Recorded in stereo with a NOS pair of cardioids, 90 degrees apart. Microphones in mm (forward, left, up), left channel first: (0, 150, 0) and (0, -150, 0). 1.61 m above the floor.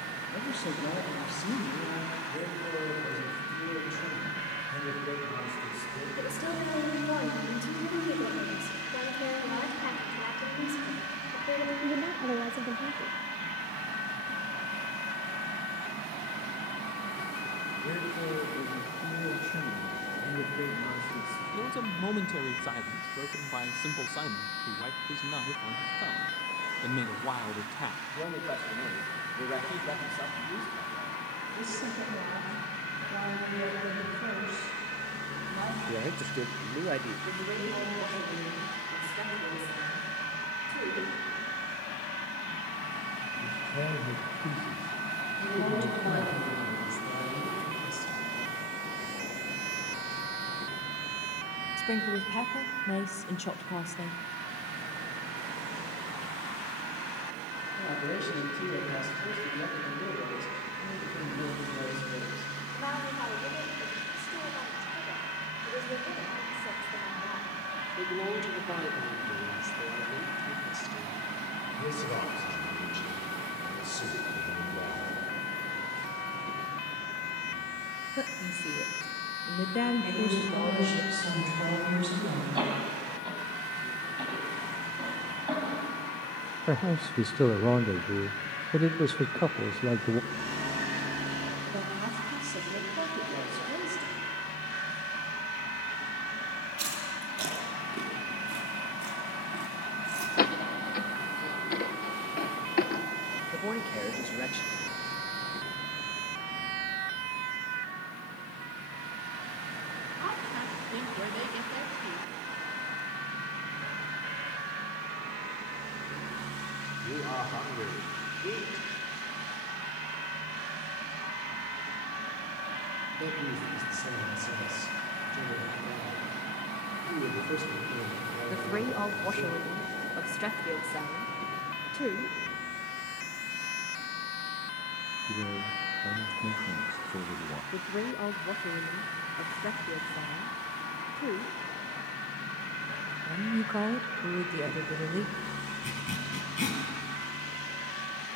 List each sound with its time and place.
0.3 s a man speaking: 35° left, 3 m
2.3 s a man speaking: 20° left, 8 m
6.2 s a woman speaking: 45° left, 5 m
11.8 s a woman speaking: 20° right, 0.7 m
17.8 s a man speaking: 40° left, 2.5 m
21.6 s a man speaking: 15° left, 0.9 m
28.1 s a man speaking: 15° left, 2.5 m
31.6 s a woman speaking: 40° right, 4 m
35.9 s a man speaking: 30° right, 1.0 m
37.2 s a woman speaking: 60° right, 7 m
43.4 s a man speaking: 30° left, 2 m
45.4 s a woman speaking: 40° left, 9.5 m
51.8 s a woman speaking: 20° left, 1.4 m
57.8 s a man speaking: 25° left, 9.5 m
62.7 s a woman speaking: 10° left, 6.5 m
68.0 s a woman speaking: straight ahead, 4 m
71.7 s a man speaking: 35° left, 6.5 m
78.2 s a woman speaking: 30° left, 2 m
80.0 s a woman speaking: 65° right, 9 m
82.5 s a door slam: 15° right, 8 m
86.7 s a man speaking: straight ahead, 0.6 m
90.3 s a bird: 20° right, 9 m
91.7 s a woman speaking: 35° right, 4.5 m
96.7 s chewing: 65° right, 4.5 m
100.4 s a door slam: 30° left, 1.1 m
103.5 s a man speaking: 5° left, 2 m
110.2 s a woman speaking: 45° right, 1.9 m
117.0 s a man speaking: 10° left, 5 m
123.1 s a man speaking: 45° right, 5 m
128.5 s a woman speaking: straight ahead, 2 m
135.3 s a man speaking: 10° left, 1.2 m
137.7 s a woman speaking: 45° left, 0.7 m
143.2 s a woman speaking: 5° right, 2 m
145.8 s a zipper: 25° left, 7 m